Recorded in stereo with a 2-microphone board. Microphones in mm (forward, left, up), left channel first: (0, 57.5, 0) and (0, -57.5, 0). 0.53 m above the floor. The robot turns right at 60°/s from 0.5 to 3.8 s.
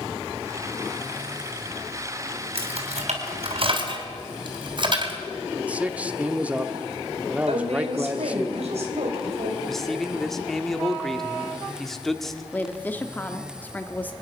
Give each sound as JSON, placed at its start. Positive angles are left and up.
{"t": 2.5, "sound": "keys jangling", "side_deg": -55, "distance_m": 2.5}
{"t": 5.6, "sound": "a man speaking", "side_deg": -10, "distance_m": 0.8}
{"t": 7.5, "sound": "a woman speaking", "side_deg": -70, "distance_m": 2.5}
{"t": 9.7, "sound": "a man speaking", "side_deg": 5, "distance_m": 1.1}
{"t": 12.5, "sound": "a woman speaking", "side_deg": 15, "distance_m": 0.8}